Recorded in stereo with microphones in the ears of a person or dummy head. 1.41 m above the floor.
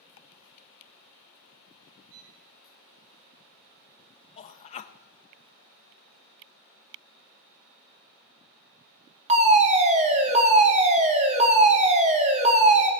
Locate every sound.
2.1 s a violin: 65° right (ahead or behind), 3 m
4.4 s a man speaking: 40° left (ahead or behind), 0.7 m
9.3 s a fire alarm: 30° right (ahead or behind), 1.3 m